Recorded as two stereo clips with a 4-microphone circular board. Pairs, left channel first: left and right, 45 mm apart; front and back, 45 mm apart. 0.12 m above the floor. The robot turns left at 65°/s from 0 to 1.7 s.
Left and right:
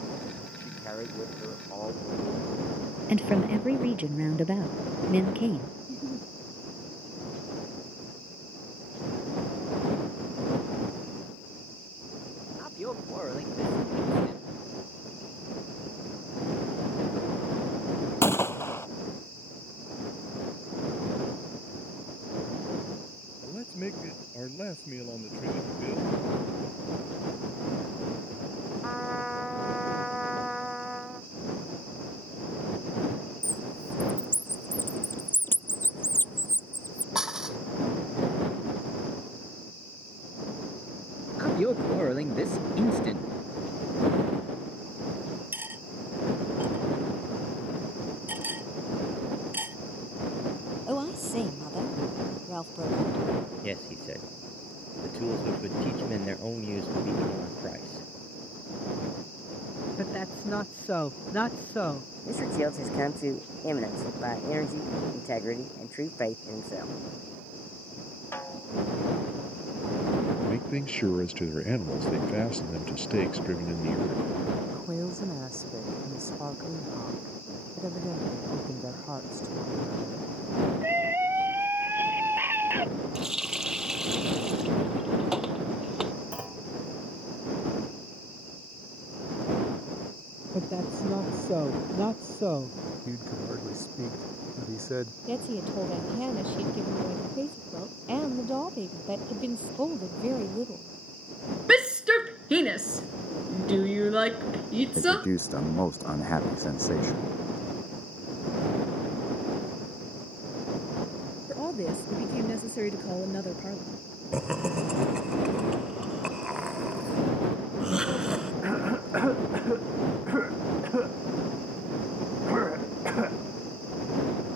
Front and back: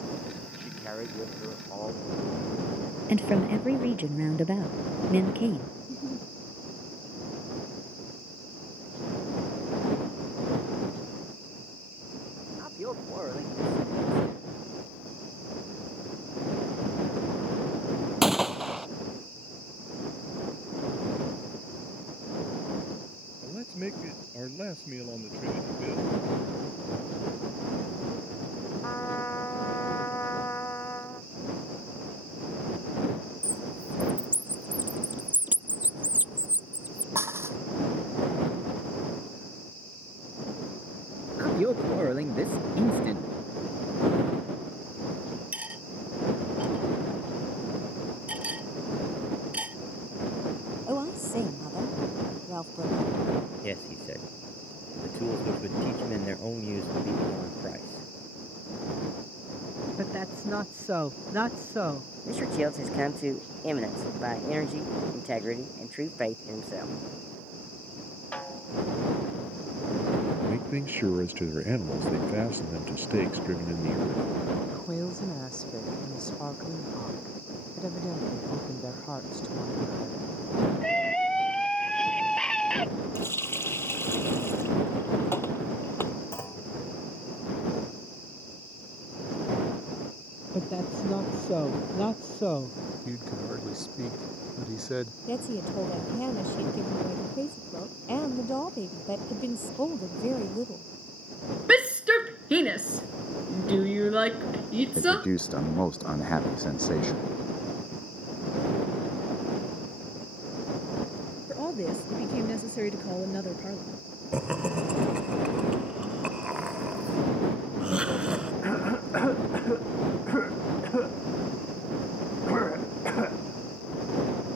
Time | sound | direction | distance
0.6 | a man speaking | 110° left | ?
3.1 | a woman speaking | 140° right | ?
5.8 | a giggle | 20° right | ?
12.6 | a man speaking | 165° left | ?
18.2 | a gunshot | 100° left | ?
23.4 | a man speaking | 125° left | ?
28.8 | a trumpet | 10° right | ?
33.4 | a bird | 130° left | ?
37.1 | dishes clattering | 165° right | ?
41.4 | a man speaking | 155° left | ?
45.5 | cutlery clinking | 125° right | ?
50.9 | a woman speaking | 175° right | ?
53.6 | a man speaking | 35° left | ?
60.0 | a man speaking | 145° left | ?
62.2 | a man speaking | 105° left | ?
68.3 | a snare drum | 60° left | ?
70.4 | a man speaking | 155° left | ?
74.7 | a woman speaking | 70° right | ?
80.8 | a scream | 70° right | ?
83.2 | a running tap | 10° right | ?
86.3 | a clunk | 25° right | ?
90.5 | a man speaking | 65° right | ?
93.0 | a man speaking | 105° right | ?
95.3 | a woman speaking | 35° right | ?
101.7 | a shout | 140° right | ?
105.0 | a man speaking | 65° left | ?
111.5 | a woman speaking | 55° left | ?
114.3 | laughter | 145° right | ?
118.6 | a cough | 45° right | ?